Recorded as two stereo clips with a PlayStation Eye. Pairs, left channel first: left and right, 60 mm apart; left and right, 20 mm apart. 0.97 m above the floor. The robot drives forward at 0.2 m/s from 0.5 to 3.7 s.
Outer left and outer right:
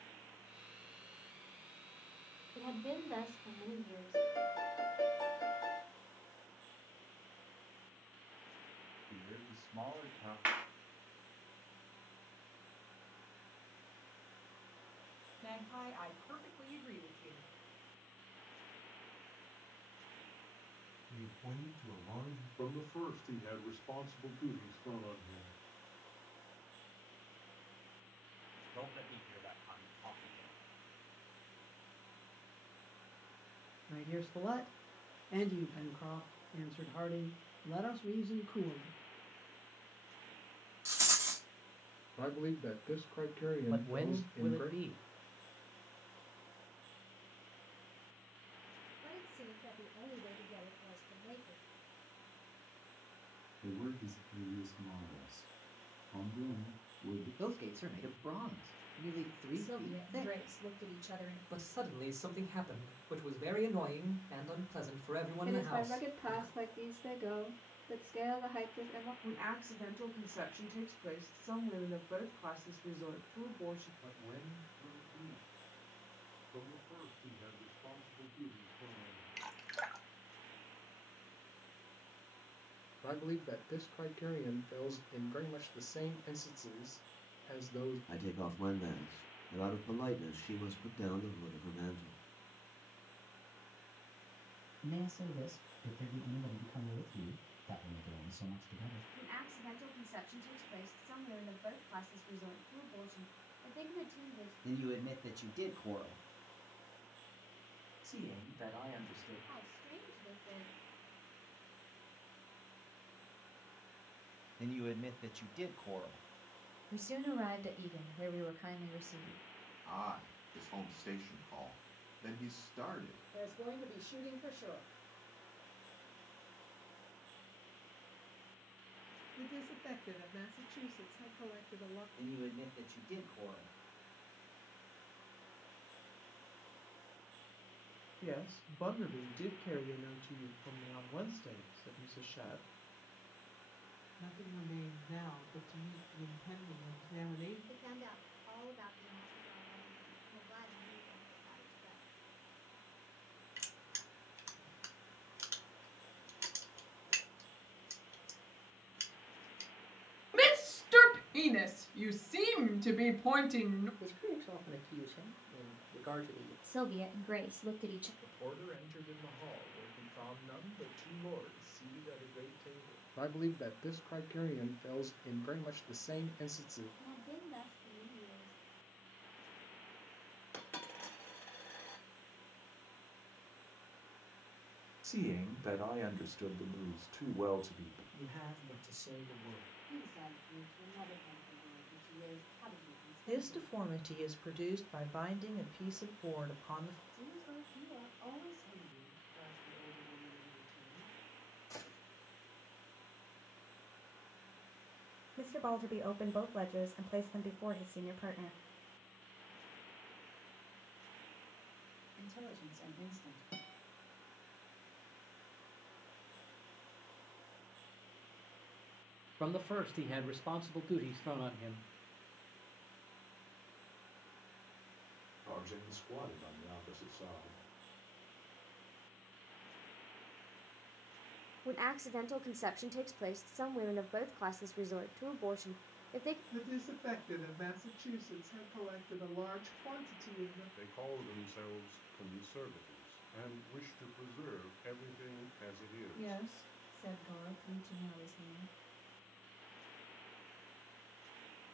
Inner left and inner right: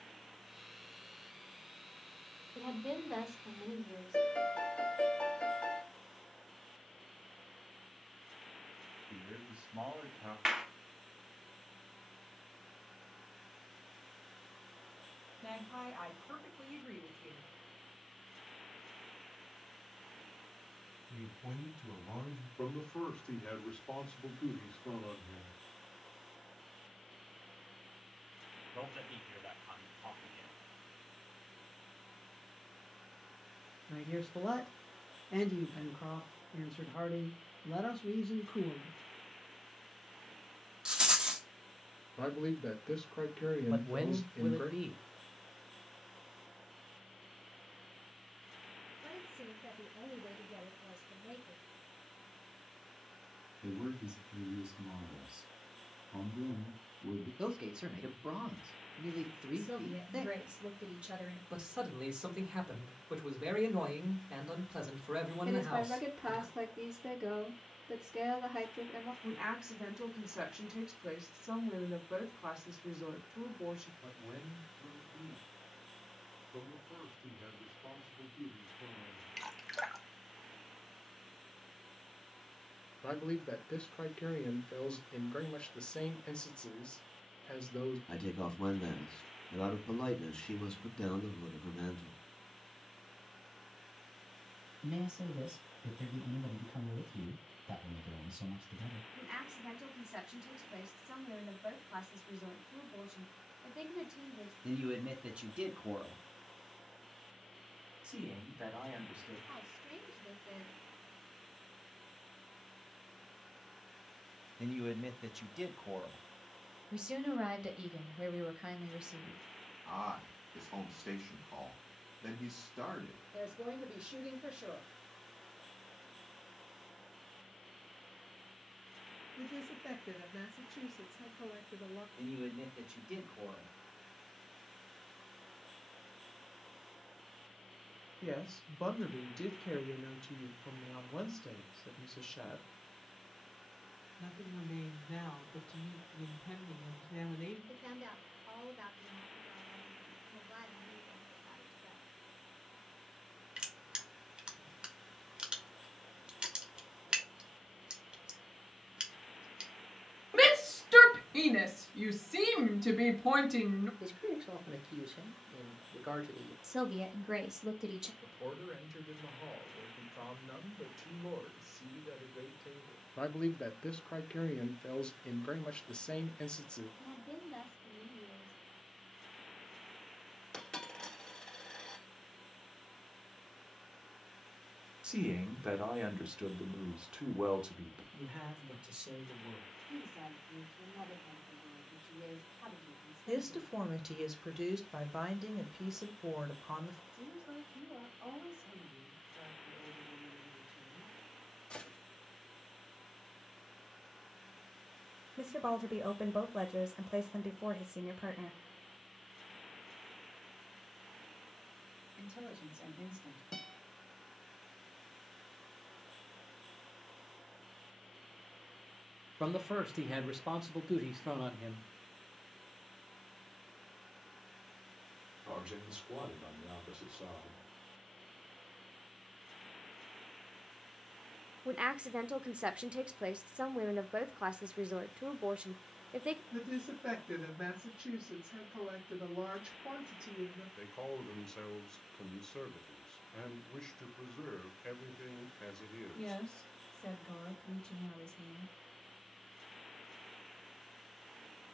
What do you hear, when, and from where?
2.5 s a woman speaking: 25° right (ahead or behind), 1.3 m; by 4.2 s 20° right (ahead or behind), 1.4 m
4.1 s a piano: 85° left, 0.6 m
9.1 s a man speaking: 80° right, 1.4 m
10.4 s a clap: 25° right (ahead or behind), 1.2 m
15.4 s a woman speaking: 10° left (ahead or behind), 1.3 m
21.1 s a man speaking: 50° right (ahead or behind), 3 m
22.6 s a man speaking: 65° left (ahead or behind), 1.5 m
28.7 s a man speaking: 75° right (ahead or behind), 1.6 m
33.9 s a man speaking: 15° left (ahead or behind), 0.6 m
40.9 s a rattle: 45° right (ahead or behind), 1.1 m
42.2 s a man speaking: 30° left (ahead or behind), 0.8 m
43.7 s a man speaking: 25° right (ahead or behind), 0.5 m
49.0 s a woman speaking: 70° right (ahead or behind), 2 m
53.6 s a man speaking: 70° right (ahead or behind), 3 m
57.4 s a man speaking: 40° right (ahead or behind), 0.8 m
59.5 s a woman speaking: 75° right (ahead or behind), 2 m
61.5 s a man speaking: 50° right (ahead or behind), 1.5 m
65.5 s a woman speaking: 25° right (ahead or behind), 0.7 m
69.2 s a woman speaking: 35° right (ahead or behind), 2 m
74.0 s a man speaking: 55° right (ahead or behind), 2.5 m
76.5 s a man speaking: 45° right (ahead or behind), 2 m
79.4 s dripping: centre (ahead or behind), 0.6 m
83.0 s a man speaking: 65° left (ahead or behind), 0.8 m
88.1 s a man speaking: 50° left (ahead or behind), 1.2 m
94.8 s a man speaking: 45° right (ahead or behind), 3 m
99.2 s a woman speaking: 40° right (ahead or behind), 2 m
104.6 s a man speaking: 80° right, 1.4 m
108.0 s a man speaking: 70° right (ahead or behind), 2 m
109.5 s a woman speaking: 35° right (ahead or behind), 2 m
114.6 s a man speaking: 10° right (ahead or behind), 0.5 m
116.9 s a woman speaking: 45° right (ahead or behind), 0.9 m
119.8 s a man speaking: 10° right (ahead or behind), 1.0 m
123.3 s a woman speaking: 65° right (ahead or behind), 2.5 m
129.4 s a woman speaking: 5° left (ahead or behind), 0.7 m
132.2 s a man speaking: 50° right (ahead or behind), 2.5 m
138.2 s a woman speaking: 25° left (ahead or behind), 0.9 m
144.2 s a woman speaking: 75° left (ahead or behind), 1.3 m
147.7 s a woman speaking: 60° right (ahead or behind), 2 m
153.6 s crushing: 50° right (ahead or behind), 0.8 m
160.3 s a shout: centre (ahead or behind), 0.9 m
164.0 s a man speaking: 40° right (ahead or behind), 0.9 m
166.6 s a woman speaking: 25° right (ahead or behind), 0.9 m
168.2 s a man speaking: 5° right (ahead or behind), 1.3 m
173.2 s a man speaking: 60° left (ahead or behind), 0.6 m
177.0 s a woman speaking: 35° left (ahead or behind), 1.3 m
180.5 s a dropped coin: 40° left (ahead or behind), 1.5 m
185.0 s a man speaking: 60° right (ahead or behind), 0.9 m
188.1 s a man speaking: 50° right (ahead or behind), 1.4 m
189.9 s a woman speaking: 45° right (ahead or behind), 2 m
193.3 s a woman speaking: 15° right (ahead or behind), 0.7 m
197.1 s a woman speaking: 60° right (ahead or behind), 2 m
201.7 s a gunshot: 65° left (ahead or behind), 0.6 m
205.4 s a woman speaking: 45° right (ahead or behind), 0.5 m
212.2 s a man speaking: 70° right (ahead or behind), 2.5 m
213.5 s a guitar: 25° left (ahead or behind), 0.6 m
219.4 s a man speaking: 20° right (ahead or behind), 0.8 m
225.4 s a man speaking: 50° right (ahead or behind), 2 m
231.7 s a woman speaking: 60° right (ahead or behind), 0.5 m
236.5 s a woman speaking: 70° right (ahead or behind), 1.8 m
240.8 s a man speaking: 35° left (ahead or behind), 0.9 m
246.2 s a woman speaking: 50° left (ahead or behind), 1.5 m